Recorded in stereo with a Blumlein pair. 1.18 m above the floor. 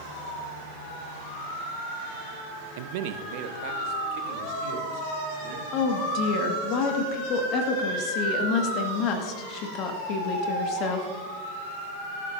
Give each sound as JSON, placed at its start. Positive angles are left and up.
{"t": 2.8, "sound": "a man speaking", "azimuth_deg": -55, "distance_m": 0.5}
{"t": 5.7, "sound": "a woman speaking", "azimuth_deg": 40, "distance_m": 1.9}